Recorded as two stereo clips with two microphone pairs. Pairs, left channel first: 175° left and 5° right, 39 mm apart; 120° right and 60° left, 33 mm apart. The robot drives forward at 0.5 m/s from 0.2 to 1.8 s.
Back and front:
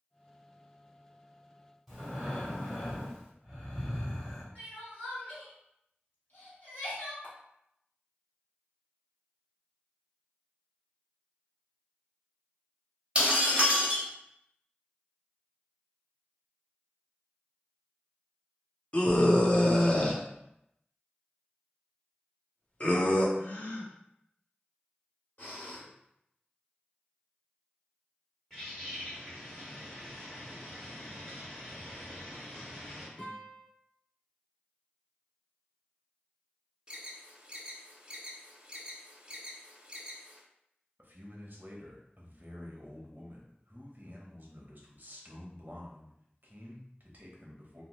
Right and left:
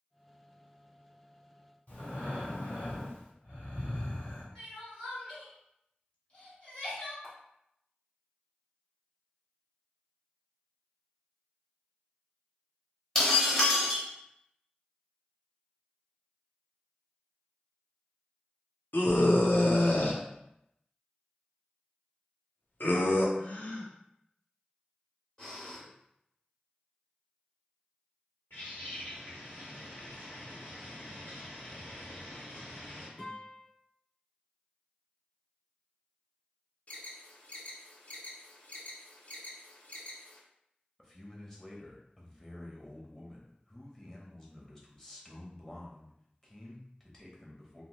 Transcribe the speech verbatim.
A few minutes later, a very old woman, who the animals noticed was stone blind, came to take them before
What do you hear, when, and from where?
1.9 s breathing: 95° right, 1.9 m
4.5 s crying: 165° right, 1.8 m
7.2 s a camera shutter: 170° right, 1.3 m
13.2 s breaking glass: 45° right, 0.9 m
18.9 s a scream: 130° right, 0.7 m
23.4 s a gasp: 150° right, 0.6 m
25.4 s breathing: straight behind, 1.3 m
28.5 s a bird: 100° right, 1.5 m
33.2 s a guitar: 135° right, 1.4 m
36.9 s an alarm: 75° right, 0.5 m
41.0 s a man speaking: 45° right, 0.8 m